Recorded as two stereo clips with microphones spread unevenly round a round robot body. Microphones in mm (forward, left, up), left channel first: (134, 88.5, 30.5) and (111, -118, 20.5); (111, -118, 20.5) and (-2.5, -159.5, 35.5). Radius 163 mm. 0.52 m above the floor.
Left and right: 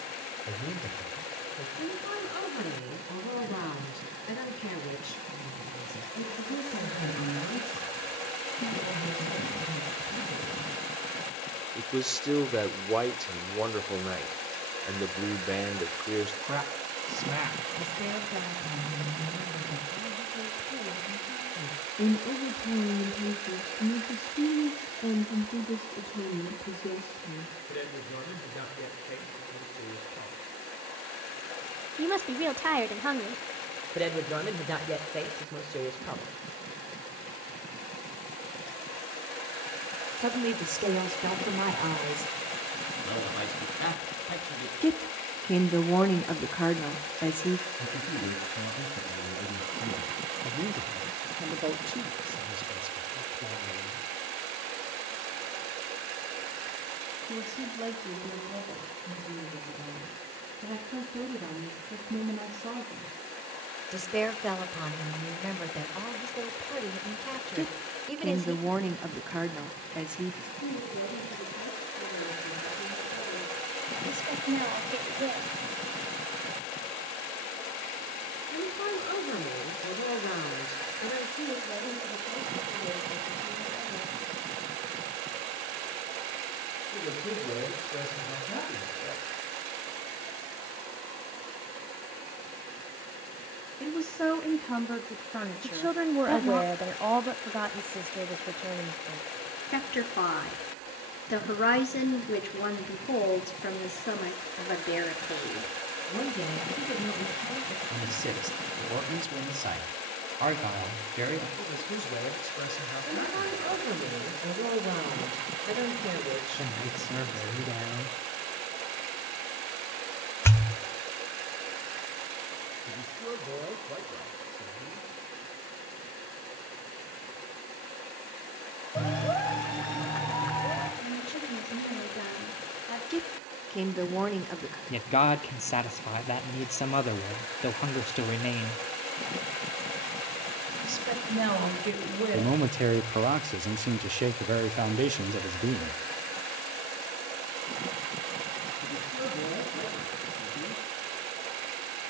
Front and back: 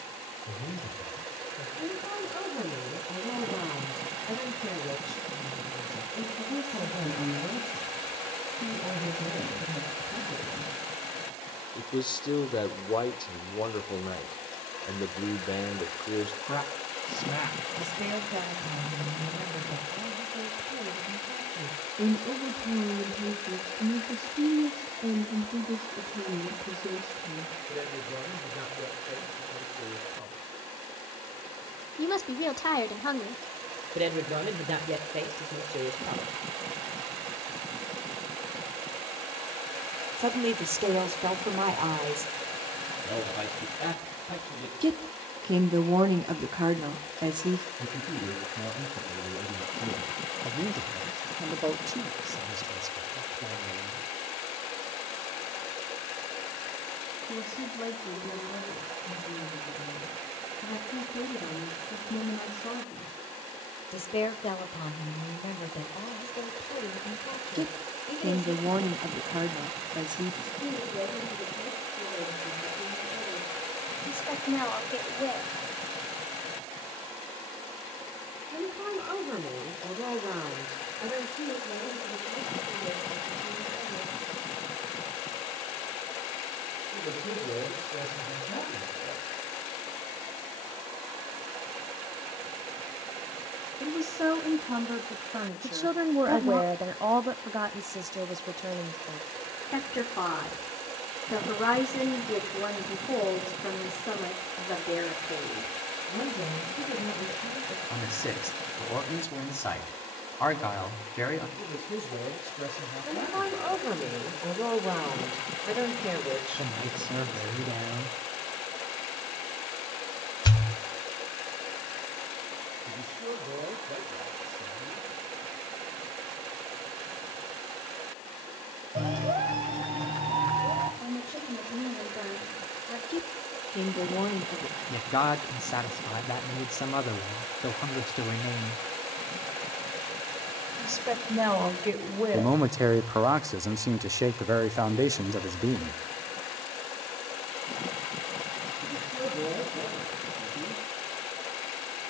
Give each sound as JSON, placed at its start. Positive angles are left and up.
{"t": 0.5, "sound": "a man speaking", "azimuth_deg": 40, "distance_m": 2.0}
{"t": 1.8, "sound": "a woman speaking", "azimuth_deg": 100, "distance_m": 3.5}
{"t": 6.2, "sound": "a woman speaking", "azimuth_deg": 95, "distance_m": 5.0}
{"t": 11.8, "sound": "a man speaking", "azimuth_deg": -10, "distance_m": 1.3}
{"t": 16.4, "sound": "a man speaking", "azimuth_deg": -25, "distance_m": 6.0}
{"t": 17.8, "sound": "a woman speaking", "azimuth_deg": -155, "distance_m": 2.5}
{"t": 22.0, "sound": "a woman speaking", "azimuth_deg": 135, "distance_m": 1.6}
{"t": 27.7, "sound": "a man speaking", "azimuth_deg": 120, "distance_m": 2.0}
{"t": 32.0, "sound": "a woman speaking", "azimuth_deg": -20, "distance_m": 1.1}
{"t": 34.0, "sound": "a man speaking", "azimuth_deg": 180, "distance_m": 1.3}
{"t": 40.2, "sound": "a woman speaking", "azimuth_deg": -140, "distance_m": 1.9}
{"t": 43.0, "sound": "a man speaking", "azimuth_deg": 75, "distance_m": 4.0}
{"t": 44.8, "sound": "a woman speaking", "azimuth_deg": 165, "distance_m": 0.9}
{"t": 47.8, "sound": "a man speaking", "azimuth_deg": 100, "distance_m": 3.5}
{"t": 50.4, "sound": "a man speaking", "azimuth_deg": -120, "distance_m": 1.2}
{"t": 57.3, "sound": "a woman speaking", "azimuth_deg": -25, "distance_m": 7.0}
{"t": 63.9, "sound": "a woman speaking", "azimuth_deg": -5, "distance_m": 2.0}
{"t": 67.5, "sound": "a woman speaking", "azimuth_deg": -175, "distance_m": 0.9}
{"t": 70.6, "sound": "a woman speaking", "azimuth_deg": 105, "distance_m": 7.5}
{"t": 74.0, "sound": "a woman speaking", "azimuth_deg": -50, "distance_m": 3.0}
{"t": 78.5, "sound": "a woman speaking", "azimuth_deg": 115, "distance_m": 1.6}
{"t": 81.4, "sound": "a woman speaking", "azimuth_deg": 10, "distance_m": 6.5}
{"t": 86.9, "sound": "a man speaking", "azimuth_deg": 15, "distance_m": 8.5}
{"t": 93.8, "sound": "a woman speaking", "azimuth_deg": 170, "distance_m": 1.2}
{"t": 95.6, "sound": "a woman speaking", "azimuth_deg": -155, "distance_m": 0.7}
{"t": 99.7, "sound": "a woman speaking", "azimuth_deg": 80, "distance_m": 1.8}
{"t": 106.1, "sound": "a woman speaking", "azimuth_deg": 25, "distance_m": 5.5}
{"t": 107.9, "sound": "a man speaking", "azimuth_deg": -50, "distance_m": 4.0}
{"t": 111.6, "sound": "a man speaking", "azimuth_deg": 70, "distance_m": 3.0}
{"t": 113.0, "sound": "a woman speaking", "azimuth_deg": -75, "distance_m": 3.0}
{"t": 116.6, "sound": "a man speaking", "azimuth_deg": -150, "distance_m": 1.0}
{"t": 120.5, "sound": "a pop", "azimuth_deg": 10, "distance_m": 1.1}
{"t": 122.9, "sound": "a man speaking", "azimuth_deg": -175, "distance_m": 2.0}
{"t": 128.9, "sound": "a clap", "azimuth_deg": 160, "distance_m": 2.5}
{"t": 131.0, "sound": "a woman speaking", "azimuth_deg": 120, "distance_m": 3.0}
{"t": 133.1, "sound": "a woman speaking", "azimuth_deg": -10, "distance_m": 1.4}
{"t": 134.9, "sound": "a man speaking", "azimuth_deg": 40, "distance_m": 0.8}
{"t": 140.8, "sound": "a woman speaking", "azimuth_deg": -90, "distance_m": 2.5}
{"t": 142.3, "sound": "a man speaking", "azimuth_deg": -105, "distance_m": 0.8}
{"t": 148.8, "sound": "a man speaking", "azimuth_deg": 110, "distance_m": 5.5}